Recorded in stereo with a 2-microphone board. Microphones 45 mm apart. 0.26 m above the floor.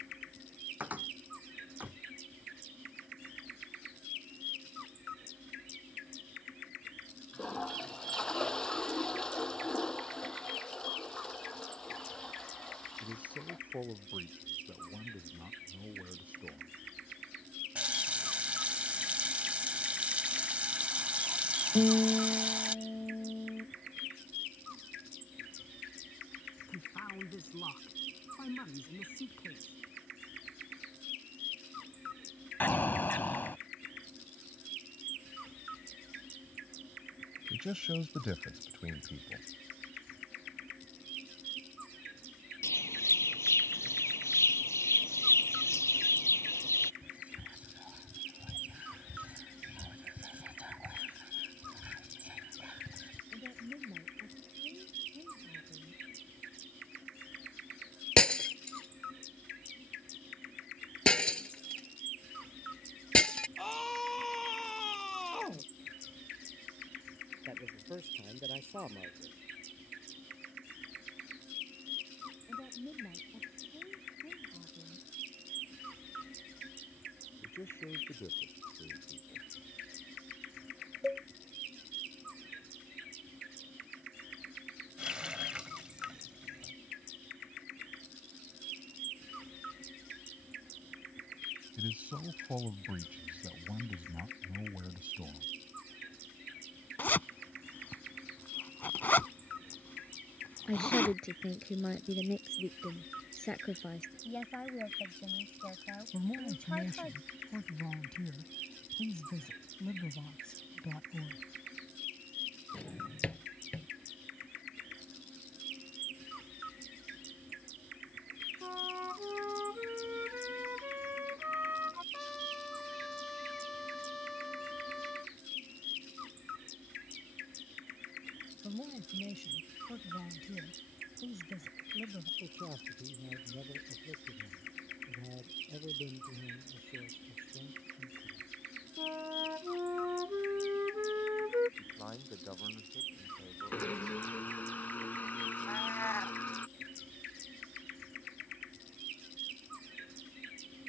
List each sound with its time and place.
0.8 s a cupboard door: 35° right (ahead or behind)
7.3 s a toilet flushing: 15° left (ahead or behind)
13.0 s a man speaking: 30° right (ahead or behind)
17.8 s a running tap: 30° right (ahead or behind)
21.8 s a guitar: 50° left (ahead or behind)
26.7 s a man speaking: 50° left (ahead or behind)
32.6 s an explosion: 45° left (ahead or behind)
37.5 s a man speaking: 15° right (ahead or behind)
42.6 s a bird: 80° left
47.0 s whispering: 35° right (ahead or behind)
53.3 s a woman speaking: 65° right (ahead or behind)
58.2 s breaking glass: 20° left (ahead or behind)
63.6 s a scream: 10° left (ahead or behind)
67.5 s a man speaking: 60° right (ahead or behind)
72.5 s a woman speaking: 10° left (ahead or behind)
77.4 s a man speaking: 60° left (ahead or behind)
81.0 s a cowbell: 10° right (ahead or behind)
85.0 s a running tap: 20° right (ahead or behind)
91.8 s a man speaking: 35° right (ahead or behind)
97.0 s a zipper: 45° left (ahead or behind)
100.7 s a woman speaking: 15° left (ahead or behind)
104.2 s a woman speaking: 25° left (ahead or behind)
106.1 s a man speaking: 20° left (ahead or behind)
112.7 s a drawer: 25° left (ahead or behind)
118.6 s a flute: 50° right (ahead or behind)
122.1 s a trumpet: 5° left (ahead or behind)
128.6 s a man speaking: centre (ahead or behind)
132.4 s a man speaking: 55° right (ahead or behind)
139.0 s a flute: 60° right (ahead or behind)
141.8 s a man speaking: 15° left (ahead or behind)
143.7 s a blender: 40° left (ahead or behind)
145.7 s a cat meowing: 55° left (ahead or behind)